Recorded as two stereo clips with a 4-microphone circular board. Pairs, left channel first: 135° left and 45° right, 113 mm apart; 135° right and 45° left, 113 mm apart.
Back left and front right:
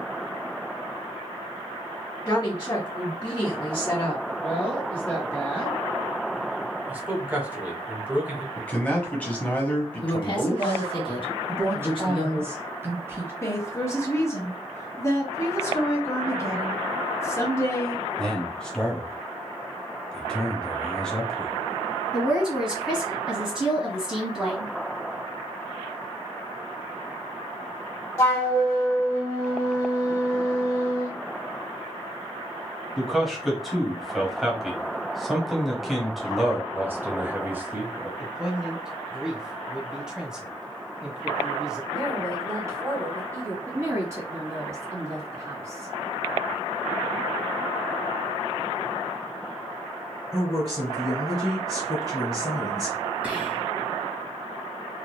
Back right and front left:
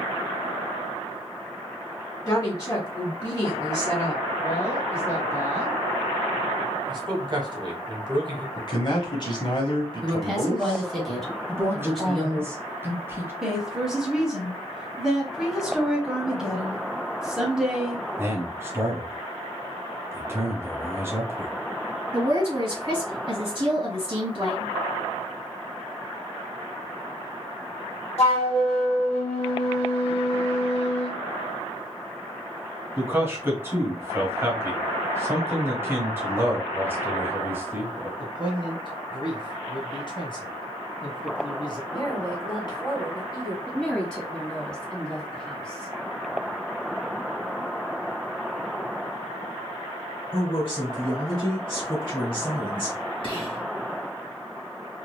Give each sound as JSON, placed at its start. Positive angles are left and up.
{"t": 2.3, "sound": "a woman speaking", "azimuth_deg": -175, "distance_m": 1.7}
{"t": 4.4, "sound": "a woman speaking", "azimuth_deg": -165, "distance_m": 1.4}
{"t": 6.9, "sound": "a man speaking", "azimuth_deg": 25, "distance_m": 1.2}
{"t": 8.6, "sound": "a man speaking", "azimuth_deg": -155, "distance_m": 1.4}
{"t": 10.0, "sound": "a woman speaking", "azimuth_deg": 135, "distance_m": 1.9}
{"t": 11.5, "sound": "a woman speaking", "azimuth_deg": 0, "distance_m": 1.0}
{"t": 13.4, "sound": "a woman speaking", "azimuth_deg": 125, "distance_m": 1.1}
{"t": 18.2, "sound": "a man speaking", "azimuth_deg": 65, "distance_m": 1.0}
{"t": 22.1, "sound": "a woman speaking", "azimuth_deg": 35, "distance_m": 1.4}
{"t": 28.2, "sound": "a flute", "azimuth_deg": -165, "distance_m": 1.6}
{"t": 33.0, "sound": "a man speaking", "azimuth_deg": 45, "distance_m": 1.1}
{"t": 36.7, "sound": "a man speaking", "azimuth_deg": 0, "distance_m": 1.0}
{"t": 38.2, "sound": "a man speaking", "azimuth_deg": -125, "distance_m": 1.3}
{"t": 41.9, "sound": "a woman speaking", "azimuth_deg": -100, "distance_m": 1.5}
{"t": 43.7, "sound": "a woman speaking", "azimuth_deg": -60, "distance_m": 1.6}
{"t": 50.3, "sound": "a woman speaking", "azimuth_deg": -85, "distance_m": 1.6}
{"t": 53.2, "sound": "whispering", "azimuth_deg": -120, "distance_m": 1.7}